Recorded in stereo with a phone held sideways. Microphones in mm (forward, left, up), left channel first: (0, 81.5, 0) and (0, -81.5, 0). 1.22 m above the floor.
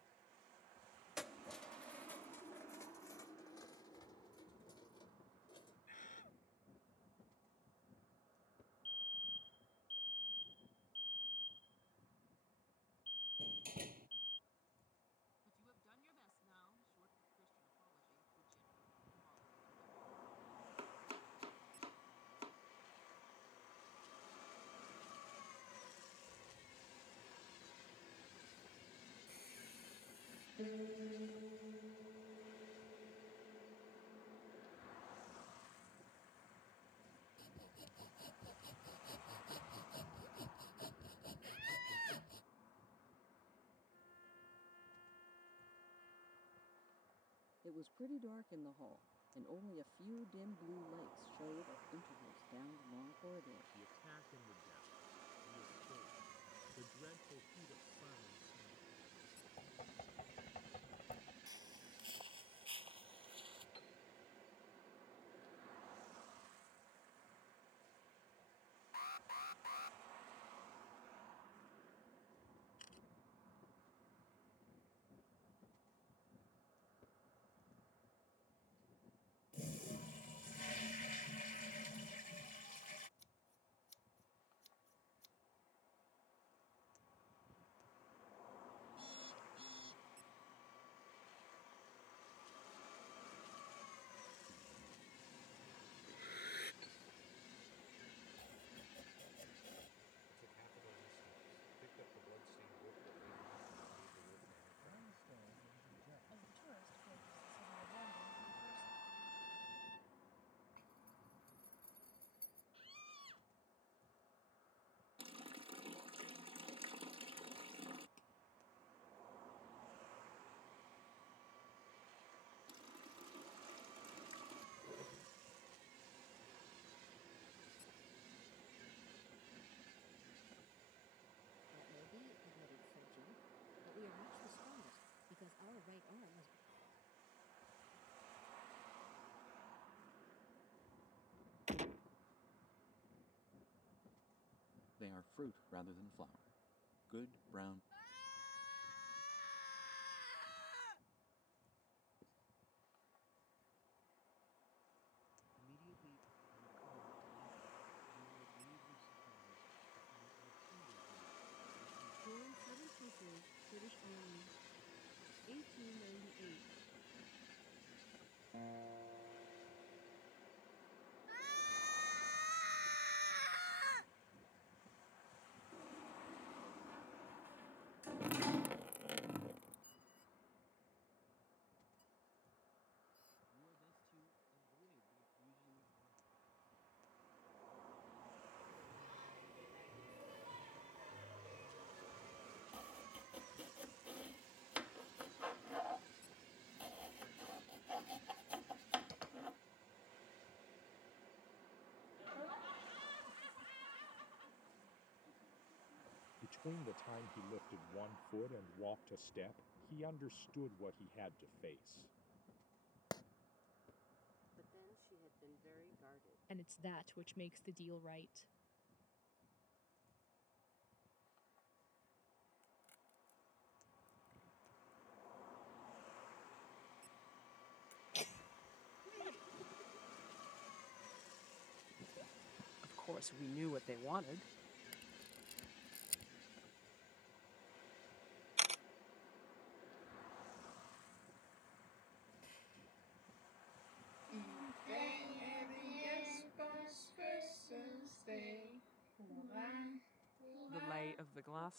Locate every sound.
1.2 s keys jangling: 5° right (ahead or behind); by 5.8 s 30° left (ahead or behind)
5.9 s a scream: 50° left (ahead or behind)
8.8 s a fire alarm: 10° left (ahead or behind)
13.4 s a door slam: 60° right (ahead or behind)
15.4 s a woman speaking: centre (ahead or behind)
20.8 s chopping: 35° right (ahead or behind)
26.3 s a sliding door: 55° right (ahead or behind)
29.3 s a hiss: 75° left (ahead or behind)
30.6 s a piano: 75° right (ahead or behind)
37.4 s sawing: 60° left (ahead or behind)
41.4 s a scream: 65° right (ahead or behind)
43.9 s a trumpet: 60° left (ahead or behind)
47.6 s a woman speaking: 25° right (ahead or behind)
53.7 s a man speaking: 10° right (ahead or behind)
59.6 s knocking: 50° left (ahead or behind)
61.5 s footsteps: 20° right (ahead or behind); by 63.6 s 30° right (ahead or behind)
63.8 s a piano: 35° left (ahead or behind)
68.9 s an alarm: 70° left (ahead or behind)
72.8 s a camera shutter: 55° left (ahead or behind)
79.5 s a toilet flushing: 55° left (ahead or behind)
83.2 s scissors: 40° left (ahead or behind)
89.0 s a phone buzzing: 35° right (ahead or behind)
94.5 s breathing: 80° left
96.8 s a piano: 35° left (ahead or behind)
98.4 s chopping: 60° left (ahead or behind)
100.3 s a man speaking: 75° left (ahead or behind)
104.8 s a man speaking: 85° right
106.3 s a woman speaking: 30° left (ahead or behind)
107.9 s a violin: 65° left (ahead or behind)
110.8 s a zipper: 65° right (ahead or behind)
112.7 s a scream: 35° right (ahead or behind)
115.2 s a running tap: 35° right (ahead or behind)
118.2 s a pop: 50° left (ahead or behind)
122.7 s a running tap: 30° right (ahead or behind)
124.8 s a drawer: 30° right (ahead or behind)
131.7 s a woman speaking: 55° right (ahead or behind)
136.7 s whispering: 45° right (ahead or behind)
141.7 s a gunshot: 45° right (ahead or behind)
145.0 s a man speaking: 30° left (ahead or behind)
147.9 s a shout: 70° left (ahead or behind)
152.2 s writing: 75° left (ahead or behind)
155.6 s a man speaking: 10° left (ahead or behind)
162.2 s a woman speaking: 55° left (ahead or behind)
168.5 s a guitar: 75° right (ahead or behind)
171.3 s a shout: 85° right
175.7 s a sliding door: 15° right (ahead or behind)
178.2 s dripping: 10° right (ahead or behind)
179.8 s a squeak: 10° right (ahead or behind)
183.5 s a man speaking: 5° left (ahead or behind)
188.6 s singing: 50° right (ahead or behind)
192.7 s chopping: 10° right (ahead or behind)
199.1 s tapping: 70° right (ahead or behind)
202.2 s laughter: 35° right (ahead or behind)
206.4 s a man speaking: 55° left (ahead or behind)
213.1 s a clap: 25° left (ahead or behind)
214.6 s a woman speaking: 15° right (ahead or behind)
216.5 s a woman speaking: 50° left (ahead or behind)
222.6 s a crack: 10° left (ahead or behind)
228.1 s laughter: 45° left (ahead or behind)
232.8 s a woman speaking: 5° left (ahead or behind)
234.9 s a camera shutter: 60° left (ahead or behind)
238.6 s a camera shutter: 40° right (ahead or behind)
242.4 s a gunshot: 60° left (ahead or behind)
244.3 s singing: 80° right
250.7 s a woman speaking: 5° left (ahead or behind)